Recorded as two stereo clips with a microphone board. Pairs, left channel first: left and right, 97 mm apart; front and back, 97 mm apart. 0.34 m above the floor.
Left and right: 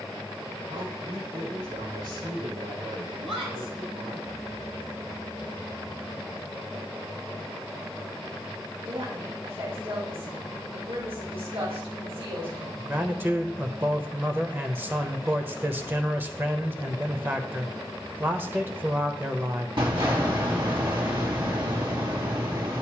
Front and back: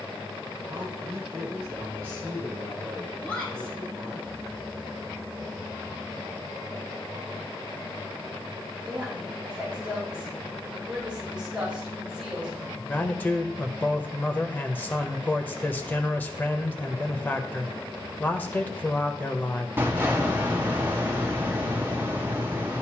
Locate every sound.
0.7 s a man speaking: 115° right, 6 m
3.2 s a woman speaking: 75° right, 4.5 m
8.9 s a woman speaking: 100° right, 6 m
12.8 s a man speaking: 50° right, 1.0 m
19.8 s an explosion: 115° right, 3.5 m